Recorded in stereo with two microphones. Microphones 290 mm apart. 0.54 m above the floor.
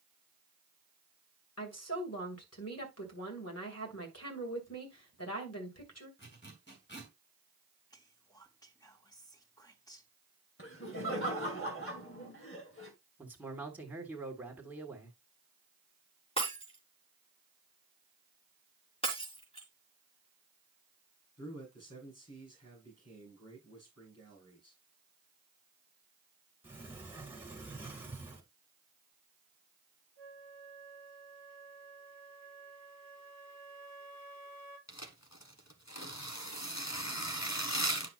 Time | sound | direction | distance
1.6 | a woman speaking | 65° left (ahead or behind) | 3 m
6.2 | a zipper | 45° left (ahead or behind) | 3 m
7.9 | whispering | 15° left (ahead or behind) | 1.3 m
10.6 | laughter | 50° left (ahead or behind) | 2 m
13.2 | a man speaking | 5° right (ahead or behind) | 1.8 m
16.4 | breaking glass | 20° left (ahead or behind) | 2.5 m
21.4 | a man speaking | 70° left (ahead or behind) | 5.5 m
26.6 | a sliding door | 10° right (ahead or behind) | 2.5 m
30.2 | a flute | 75° left (ahead or behind) | 8 m
34.9 | tearing paper | 75° left (ahead or behind) | 1.0 m